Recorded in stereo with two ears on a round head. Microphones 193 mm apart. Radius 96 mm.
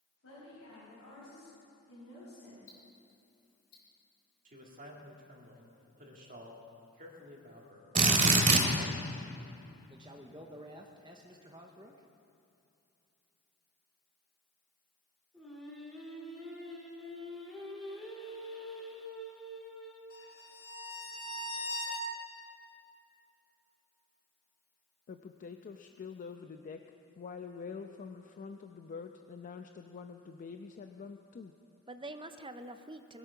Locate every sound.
0.2 s a woman speaking: 65° left (ahead or behind), 5 m
2.7 s ticking: 80° left, 3.5 m
4.5 s a man speaking: 40° right (ahead or behind), 2 m
8.0 s a drill: 35° right (ahead or behind), 1.5 m
9.9 s a man speaking: 20° right (ahead or behind), 0.8 m
15.3 s singing: centre (ahead or behind), 2.5 m
20.1 s a violin: 70° left (ahead or behind), 3.5 m
25.1 s a woman speaking: 35° left (ahead or behind), 0.5 m
31.9 s a woman speaking: 25° right (ahead or behind), 0.5 m